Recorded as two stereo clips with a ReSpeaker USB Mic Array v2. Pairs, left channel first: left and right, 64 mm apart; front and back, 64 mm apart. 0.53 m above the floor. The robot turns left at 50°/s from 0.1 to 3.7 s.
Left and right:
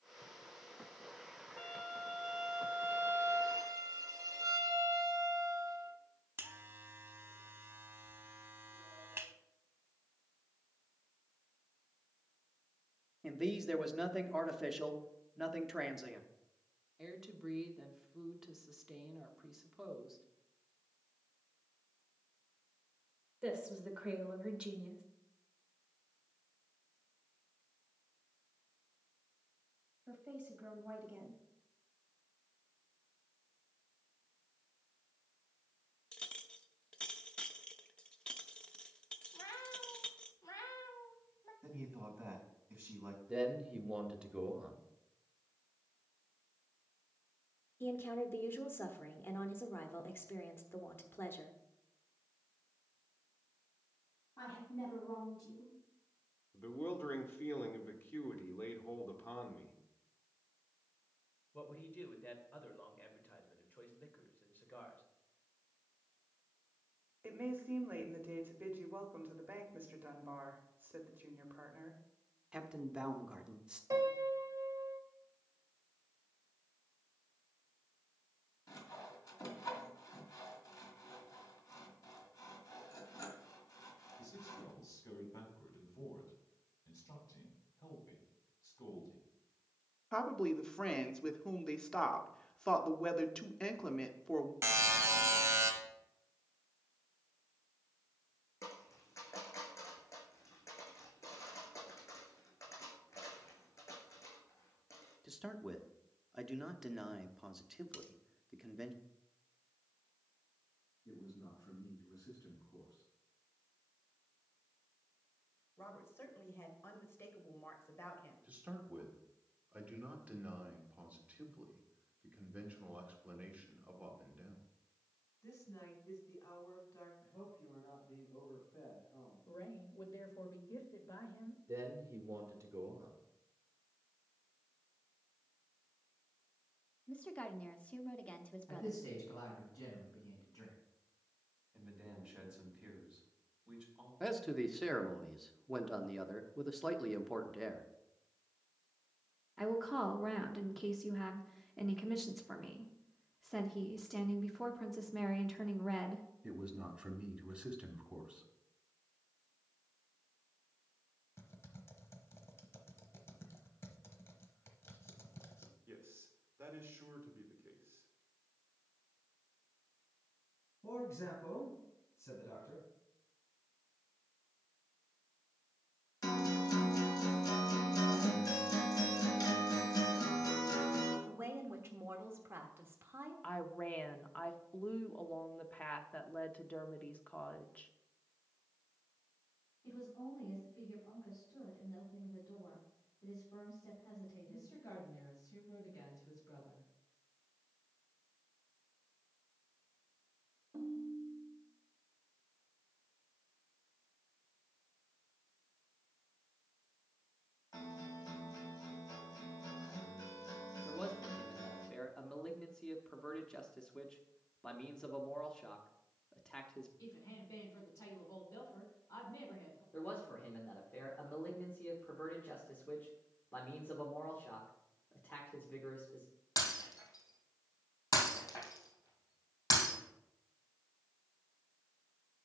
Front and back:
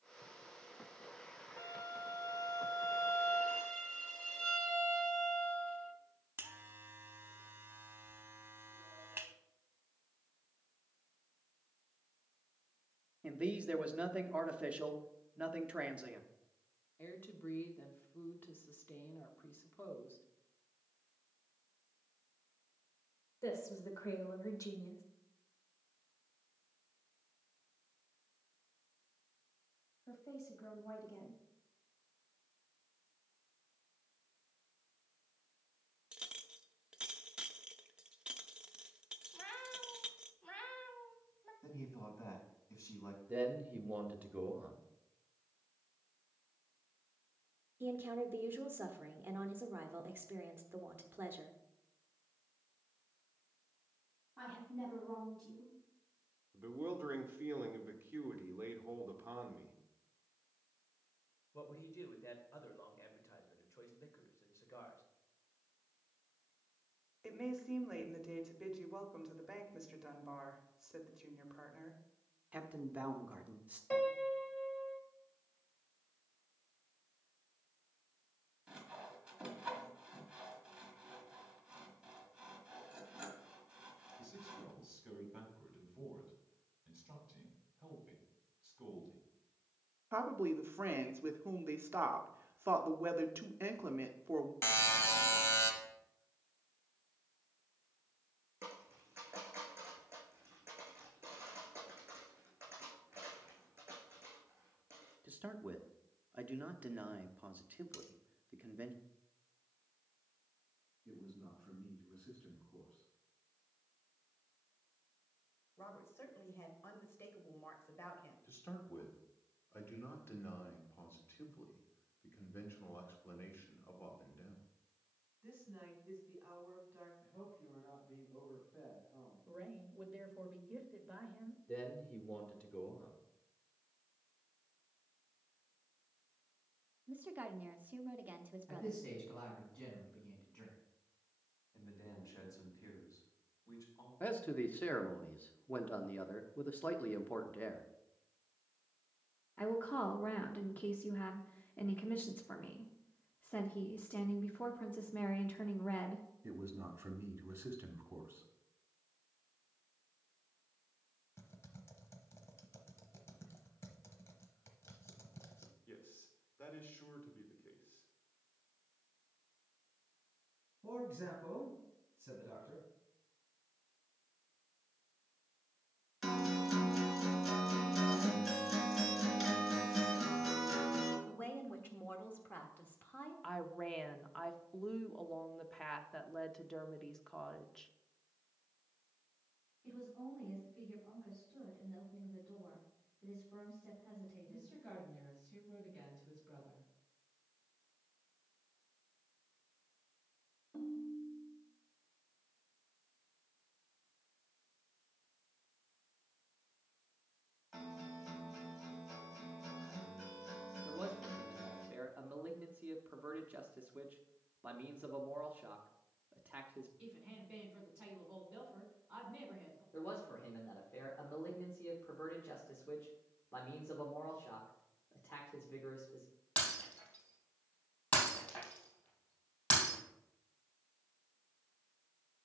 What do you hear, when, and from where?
1.6 s a violin: 35° left, 1.6 m; by 5.9 s 75° right, 1.6 m
6.4 s a buzzer: 130° right, 0.6 m
13.2 s a man speaking: 165° right, 0.8 m
17.0 s a woman speaking: 5° right, 1.2 m
23.4 s a woman speaking: 15° right, 1.7 m
30.1 s a woman speaking: 20° right, 2.5 m
36.1 s a clink: 135° left, 0.5 m
39.3 s a cat meowing: 70° left, 1.0 m
41.6 s a man speaking: 25° right, 3.5 m
43.3 s a man speaking: 150° right, 1.1 m
47.8 s a woman speaking: 135° left, 1.1 m
54.4 s a woman speaking: 90° left, 3 m
56.5 s a man speaking: 135° left, 1.1 m
61.5 s a man speaking: 35° left, 1.6 m
67.2 s a woman speaking: 105° right, 1.3 m
72.5 s a man speaking: 150° right, 0.9 m
73.9 s a piano: 70° right, 1.4 m
78.7 s sawing: 105° left, 1.8 m
84.2 s a man speaking: 105° left, 3.5 m
90.1 s a woman speaking: 160° left, 0.8 m
94.6 s a buzzer: 45° right, 1.4 m
98.6 s a dropped coin: 125° left, 4 m
105.2 s a man speaking: 170° right, 0.7 m
107.9 s cutlery clinking: 25° left, 0.9 m
111.0 s a man speaking: 90° left, 4 m
115.8 s a woman speaking: 45° left, 1.7 m
118.4 s a man speaking: 30° right, 1.6 m
125.4 s a woman speaking: 115° left, 3 m
127.2 s a man speaking: 80° left, 3.5 m
129.5 s a woman speaking: 100° left, 1.5 m
131.7 s a man speaking: 70° right, 1.6 m
137.1 s a woman speaking: 145° left, 0.8 m
138.7 s a man speaking: 80° left, 4 m
141.7 s a man speaking: 15° right, 3 m
144.2 s a man speaking: 5° left, 0.6 m
149.6 s a woman speaking: 5° left, 0.7 m
156.4 s a man speaking: 155° right, 1.2 m
161.4 s typing on a keyboard: 45° left, 1.0 m
165.9 s a man speaking: 50° right, 1.4 m
170.8 s a man speaking: 130° left, 3 m
176.2 s a guitar: 90° left, 3 m
181.3 s a woman speaking: 50° right, 1.3 m
183.4 s a woman speaking: 75° left, 0.7 m
189.8 s a woman speaking: 100° left, 4.5 m
194.5 s a woman speaking: 90° left, 3.5 m
200.7 s a ringtone: 65° right, 1.2 m
207.7 s a guitar: 90° left, 5.5 m
210.8 s a man speaking: 155° left, 0.8 m
217.0 s a woman speaking: 105° left, 4.5 m
219.9 s a man speaking: 45° left, 1.5 m
226.6 s breaking glass: 65° left, 3.5 m